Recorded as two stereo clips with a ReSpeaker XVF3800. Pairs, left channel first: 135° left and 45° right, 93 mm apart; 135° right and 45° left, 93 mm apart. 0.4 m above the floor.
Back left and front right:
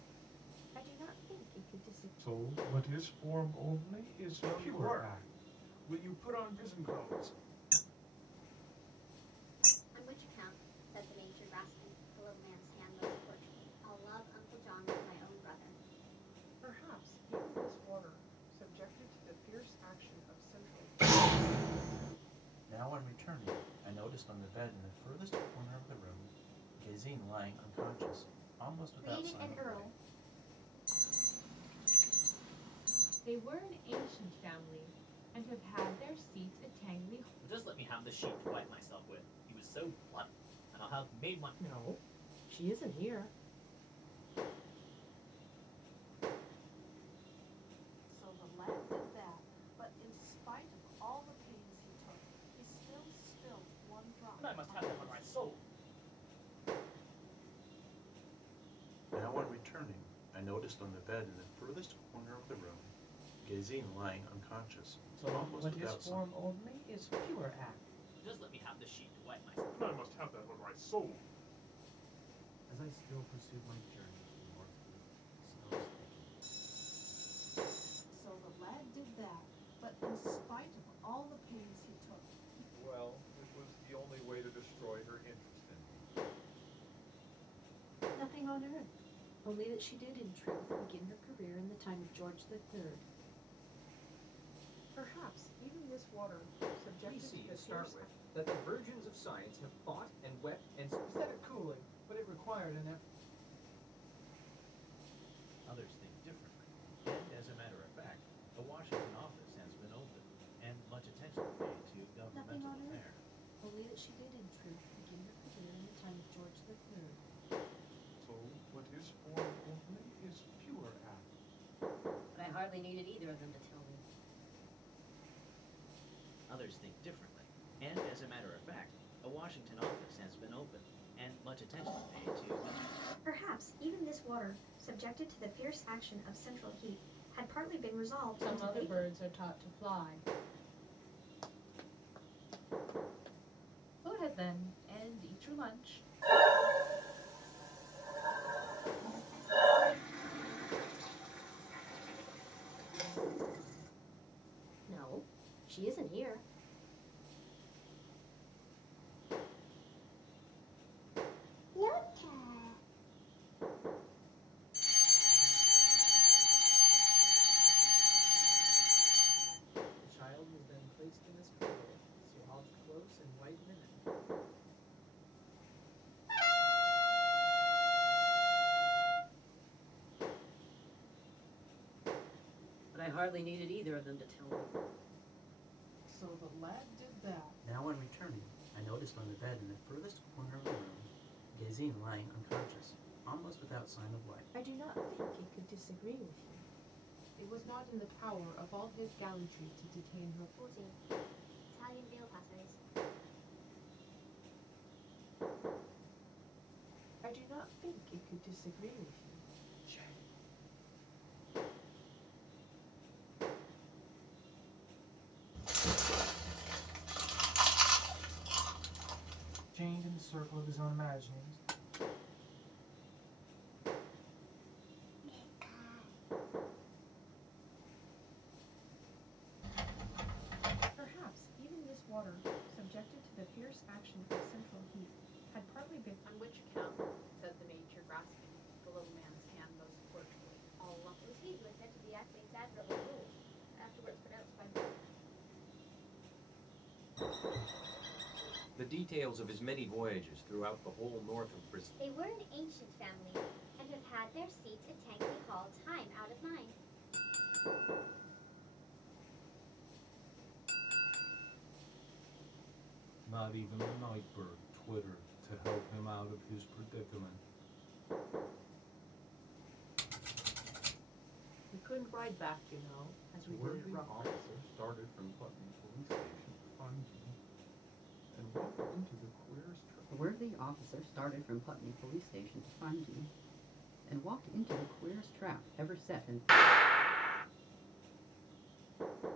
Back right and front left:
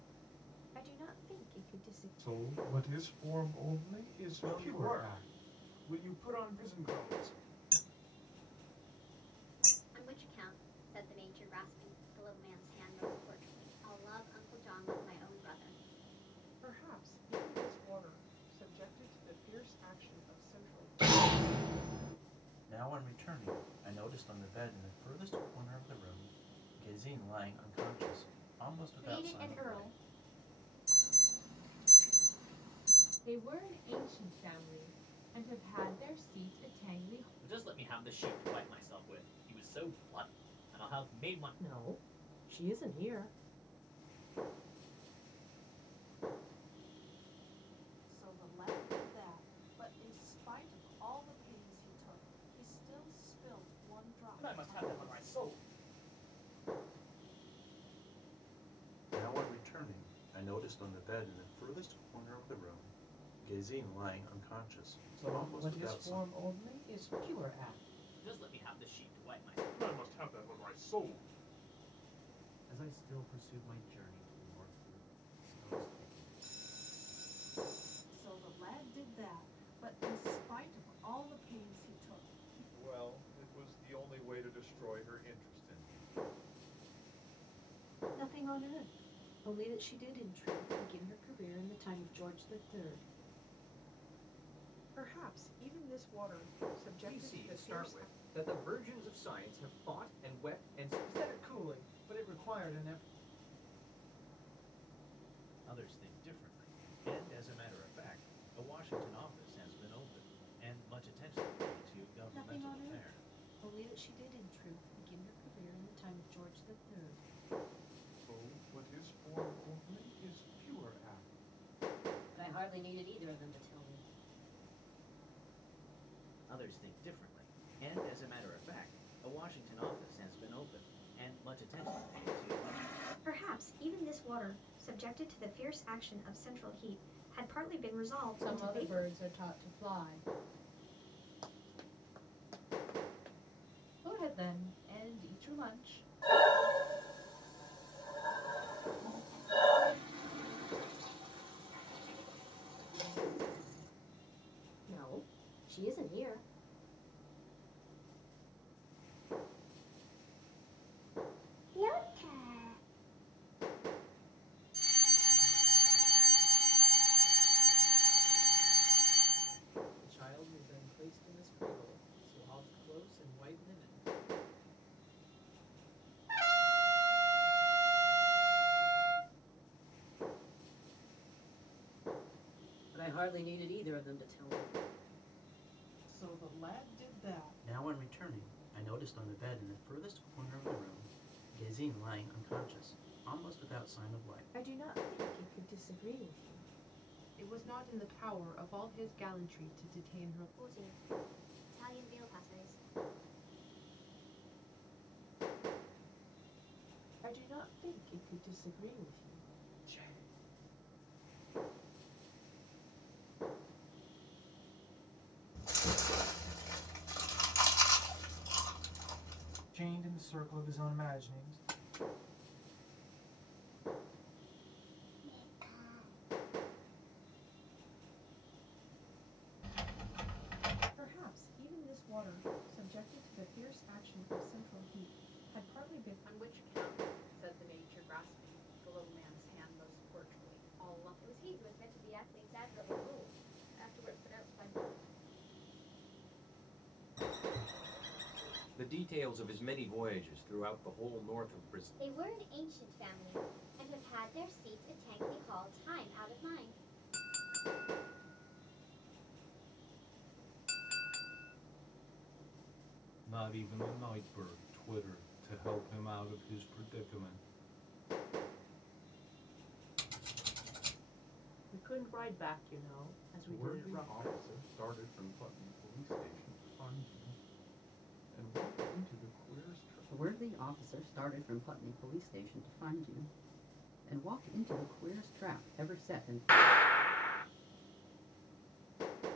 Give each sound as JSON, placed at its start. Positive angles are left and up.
{"t": 0.8, "sound": "a woman speaking", "azimuth_deg": -30, "distance_m": 0.8}
{"t": 2.2, "sound": "a man speaking", "azimuth_deg": 15, "distance_m": 2.0}
{"t": 4.4, "sound": "a woman speaking", "azimuth_deg": 45, "distance_m": 2.0}
{"t": 7.7, "sound": "hammering", "azimuth_deg": 25, "distance_m": 0.8}
{"t": 9.9, "sound": "a woman speaking", "azimuth_deg": 155, "distance_m": 1.5}
{"t": 16.6, "sound": "a woman speaking", "azimuth_deg": 15, "distance_m": 1.8}
{"t": 21.0, "sound": "an explosion", "azimuth_deg": 10, "distance_m": 0.7}
{"t": 22.7, "sound": "a man speaking", "azimuth_deg": -20, "distance_m": 2.0}
{"t": 29.0, "sound": "a woman speaking", "azimuth_deg": -15, "distance_m": 1.6}
{"t": 30.9, "sound": "an alarm", "azimuth_deg": 20, "distance_m": 2.0}
{"t": 33.2, "sound": "a woman speaking", "azimuth_deg": 60, "distance_m": 1.8}
{"t": 37.4, "sound": "a man speaking", "azimuth_deg": 105, "distance_m": 1.4}
{"t": 41.6, "sound": "a woman speaking", "azimuth_deg": 85, "distance_m": 0.8}
{"t": 48.1, "sound": "a woman speaking", "azimuth_deg": 20, "distance_m": 2.0}
{"t": 54.4, "sound": "a man speaking", "azimuth_deg": -120, "distance_m": 1.7}
{"t": 59.1, "sound": "a man speaking", "azimuth_deg": -125, "distance_m": 1.1}
{"t": 65.2, "sound": "a man speaking", "azimuth_deg": 40, "distance_m": 1.8}
{"t": 68.2, "sound": "a man speaking", "azimuth_deg": -165, "distance_m": 1.1}
{"t": 69.7, "sound": "a man speaking", "azimuth_deg": -175, "distance_m": 1.2}
{"t": 72.7, "sound": "a man speaking", "azimuth_deg": 95, "distance_m": 1.6}
{"t": 76.4, "sound": "a bell", "azimuth_deg": -25, "distance_m": 1.7}
{"t": 78.1, "sound": "a woman speaking", "azimuth_deg": 110, "distance_m": 1.4}
{"t": 82.7, "sound": "a man speaking", "azimuth_deg": 125, "distance_m": 1.5}
{"t": 88.2, "sound": "a woman speaking", "azimuth_deg": 180, "distance_m": 1.1}
{"t": 95.0, "sound": "a woman speaking", "azimuth_deg": 135, "distance_m": 0.9}
{"t": 97.0, "sound": "a man speaking", "azimuth_deg": 125, "distance_m": 1.3}
{"t": 101.1, "sound": "a man speaking", "azimuth_deg": -30, "distance_m": 2.0}
{"t": 105.7, "sound": "a man speaking", "azimuth_deg": -40, "distance_m": 1.2}
{"t": 112.3, "sound": "a woman speaking", "azimuth_deg": 145, "distance_m": 1.4}
{"t": 118.2, "sound": "a man speaking", "azimuth_deg": -125, "distance_m": 1.2}
{"t": 122.3, "sound": "a woman speaking", "azimuth_deg": 30, "distance_m": 2.0}
{"t": 126.5, "sound": "a man speaking", "azimuth_deg": -135, "distance_m": 0.8}
{"t": 131.7, "sound": "a toilet flushing", "azimuth_deg": 160, "distance_m": 0.6}
{"t": 133.2, "sound": "a woman speaking", "azimuth_deg": -30, "distance_m": 2.0}
{"t": 138.4, "sound": "a woman speaking", "azimuth_deg": 55, "distance_m": 1.7}
{"t": 141.4, "sound": "running footsteps", "azimuth_deg": 50, "distance_m": 0.7}
{"t": 144.0, "sound": "a woman speaking", "azimuth_deg": 30, "distance_m": 2.0}
{"t": 146.2, "sound": "breathing", "azimuth_deg": -95, "distance_m": 0.9}
{"t": 148.9, "sound": "a toilet flushing", "azimuth_deg": 35, "distance_m": 0.9}
{"t": 154.9, "sound": "a woman speaking", "azimuth_deg": -135, "distance_m": 1.0}
{"t": 161.8, "sound": "a child speaking", "azimuth_deg": 115, "distance_m": 0.6}
{"t": 164.7, "sound": "a fire alarm", "azimuth_deg": -70, "distance_m": 1.7}
{"t": 170.0, "sound": "a man speaking", "azimuth_deg": -30, "distance_m": 1.7}
{"t": 176.3, "sound": "a trumpet", "azimuth_deg": 100, "distance_m": 0.7}
{"t": 182.9, "sound": "a woman speaking", "azimuth_deg": -120, "distance_m": 1.2}
{"t": 186.1, "sound": "a woman speaking", "azimuth_deg": -70, "distance_m": 1.2}
{"t": 187.6, "sound": "a man speaking", "azimuth_deg": 150, "distance_m": 1.7}
{"t": 194.5, "sound": "a woman speaking", "azimuth_deg": -75, "distance_m": 0.9}
{"t": 197.4, "sound": "a woman speaking", "azimuth_deg": 130, "distance_m": 1.6}
{"t": 200.6, "sound": "a woman speaking", "azimuth_deg": 115, "distance_m": 1.4}
{"t": 207.2, "sound": "a woman speaking", "azimuth_deg": 45, "distance_m": 1.3}
{"t": 209.9, "sound": "whispering", "azimuth_deg": 90, "distance_m": 1.2}
{"t": 215.6, "sound": "chewing", "azimuth_deg": -120, "distance_m": 1.5}
{"t": 219.7, "sound": "a man speaking", "azimuth_deg": -20, "distance_m": 2.0}
{"t": 221.7, "sound": "crumpling", "azimuth_deg": 35, "distance_m": 2.0}
{"t": 225.2, "sound": "a child speaking", "azimuth_deg": 40, "distance_m": 0.8}
{"t": 229.6, "sound": "typing on a keyboard", "azimuth_deg": -20, "distance_m": 2.0}
{"t": 231.0, "sound": "a woman speaking", "azimuth_deg": 60, "distance_m": 1.4}
{"t": 236.2, "sound": "a woman speaking", "azimuth_deg": 80, "distance_m": 1.5}
{"t": 241.2, "sound": "a woman speaking", "azimuth_deg": -90, "distance_m": 1.0}
{"t": 247.2, "sound": "a bird", "azimuth_deg": 100, "distance_m": 0.8}
{"t": 248.8, "sound": "a man speaking", "azimuth_deg": -165, "distance_m": 0.8}
{"t": 252.0, "sound": "a woman speaking", "azimuth_deg": 40, "distance_m": 1.5}
{"t": 257.1, "sound": "a clink", "azimuth_deg": -35, "distance_m": 1.4}
{"t": 263.3, "sound": "a man speaking", "azimuth_deg": 155, "distance_m": 1.3}
{"t": 270.0, "sound": "scissors", "azimuth_deg": 20, "distance_m": 1.6}
{"t": 271.7, "sound": "a woman speaking", "azimuth_deg": -175, "distance_m": 0.9}
{"t": 273.5, "sound": "a man speaking", "azimuth_deg": -75, "distance_m": 1.2}
{"t": 280.1, "sound": "a man speaking", "azimuth_deg": 25, "distance_m": 1.2}
{"t": 286.5, "sound": "a gunshot", "azimuth_deg": -150, "distance_m": 0.6}